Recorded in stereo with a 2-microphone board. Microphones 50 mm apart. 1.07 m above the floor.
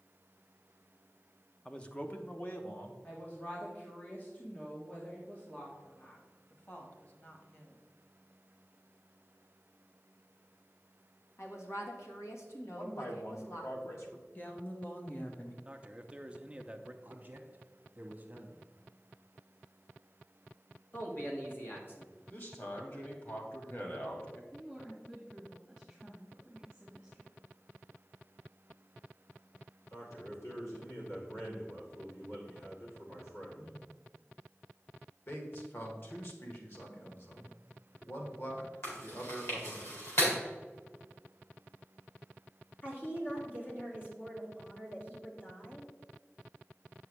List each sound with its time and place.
1.6 s a man speaking: 15° left (ahead or behind), 0.6 m; by 2.9 s 45° left (ahead or behind), 1.3 m
3.0 s a woman speaking: 35° left (ahead or behind), 1.5 m
6.5 s a woman speaking: 40° left (ahead or behind), 1.5 m
11.4 s a woman speaking: 70° left (ahead or behind), 1.6 m
12.7 s a man speaking: 65° left (ahead or behind), 1.5 m
14.3 s a woman speaking: 35° left (ahead or behind), 1.2 m
15.7 s a man speaking: 20° right (ahead or behind), 0.6 m
17.0 s a man speaking: 35° right (ahead or behind), 1.0 m
20.9 s a man speaking: 45° left (ahead or behind), 1.9 m
22.3 s a man speaking: 50° left (ahead or behind), 2.0 m
24.5 s a woman speaking: 10° left (ahead or behind), 1.6 m
29.9 s a man speaking: 80° left, 3 m
35.3 s a man speaking: 50° left (ahead or behind), 1.4 m
38.8 s chewing: 65° left (ahead or behind), 3.5 m
42.8 s a woman speaking: 40° left (ahead or behind), 2 m